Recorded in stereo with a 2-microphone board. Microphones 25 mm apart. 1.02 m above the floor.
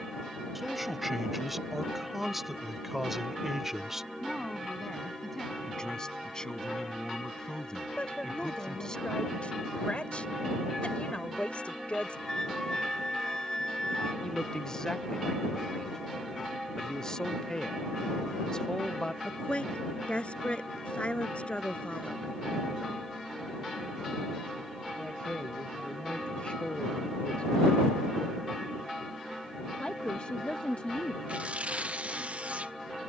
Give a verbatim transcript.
Social changes are constantly causing agents. More over there, the tech. He dressed the children in warmer clothing. But the mother described Gretch and, you know, wasted goods. He looked exactly like a little angel, but he was so pale. His whole body... A quick, desperate, silent struggle followed. Like, hey, you're making sure it's likely she'd listen to you.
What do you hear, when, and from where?
0.6 s a man speaking: 5° right (ahead or behind); by 4.1 s 15° right (ahead or behind)
4.2 s a woman speaking: 10° left (ahead or behind)
5.7 s a man speaking: 25° left (ahead or behind)
8.0 s a woman speaking: 60° left (ahead or behind)
12.3 s a flute: 25° left (ahead or behind)
14.2 s a man speaking: 25° left (ahead or behind)
19.2 s a woman speaking: 55° left (ahead or behind)
25.0 s a man speaking: 50° left (ahead or behind)
29.8 s a woman speaking: 60° left (ahead or behind)
31.3 s tearing paper: 70° right (ahead or behind)